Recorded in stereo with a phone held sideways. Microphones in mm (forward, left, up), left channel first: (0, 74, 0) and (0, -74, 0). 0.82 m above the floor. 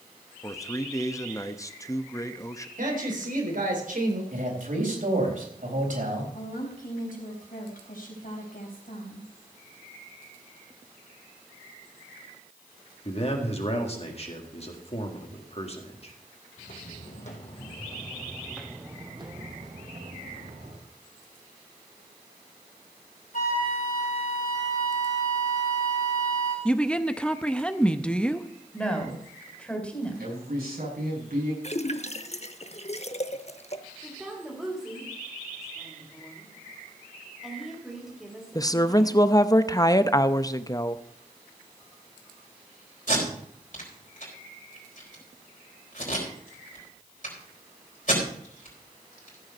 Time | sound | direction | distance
0.4 | a man speaking | 20° left (ahead or behind) | 0.8 m
2.8 | a woman speaking | 65° right (ahead or behind) | 3.5 m
4.3 | a man speaking | 65° right (ahead or behind) | 4 m
6.3 | a woman speaking | 65° left (ahead or behind) | 4 m
13.1 | a man speaking | 45° left (ahead or behind) | 1.9 m
16.6 | footsteps | 65° left (ahead or behind) | 3 m
23.3 | a flute | 60° left (ahead or behind) | 4.5 m
26.6 | a woman speaking | 5° left (ahead or behind) | 0.6 m
28.7 | a woman speaking | 10° left (ahead or behind) | 2.5 m
30.2 | a man speaking | 85° right | 6 m
31.6 | a splash | 45° left (ahead or behind) | 0.6 m
34.0 | a woman speaking | 5° right (ahead or behind) | 3.5 m
38.5 | a woman speaking | 25° left (ahead or behind) | 0.5 m
43.1 | tape being pulled | 60° left (ahead or behind) | 4 m